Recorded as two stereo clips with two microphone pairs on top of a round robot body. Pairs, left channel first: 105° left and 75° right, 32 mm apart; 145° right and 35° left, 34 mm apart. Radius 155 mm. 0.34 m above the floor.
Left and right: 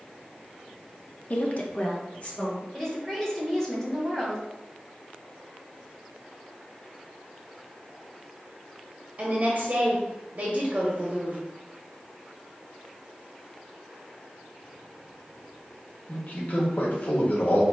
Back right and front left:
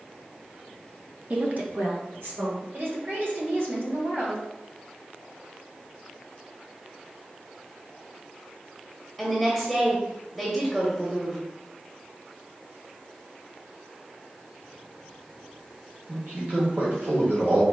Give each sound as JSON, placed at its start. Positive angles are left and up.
{"t": 1.3, "sound": "a woman speaking", "azimuth_deg": 85, "distance_m": 1.0}
{"t": 2.7, "sound": "a woman speaking", "azimuth_deg": 20, "distance_m": 2.0}
{"t": 9.2, "sound": "a woman speaking", "azimuth_deg": -50, "distance_m": 1.2}
{"t": 16.1, "sound": "a man speaking", "azimuth_deg": 65, "distance_m": 1.6}